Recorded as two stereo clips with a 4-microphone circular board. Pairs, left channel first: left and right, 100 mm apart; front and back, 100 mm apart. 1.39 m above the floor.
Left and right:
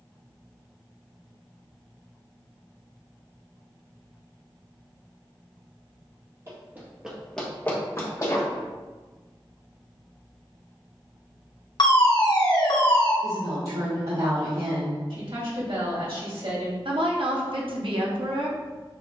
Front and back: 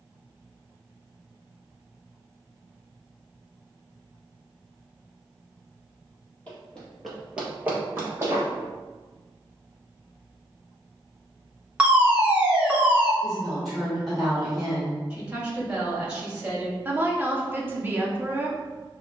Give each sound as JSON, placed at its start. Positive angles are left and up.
{"t": 6.5, "sound": "running footsteps", "azimuth_deg": -60, "distance_m": 1.7}
{"t": 11.8, "sound": "a fire alarm", "azimuth_deg": 105, "distance_m": 1.2}
{"t": 13.2, "sound": "a woman speaking", "azimuth_deg": -90, "distance_m": 1.3}
{"t": 15.1, "sound": "a woman speaking", "azimuth_deg": -100, "distance_m": 1.8}
{"t": 16.9, "sound": "a woman speaking", "azimuth_deg": -110, "distance_m": 0.8}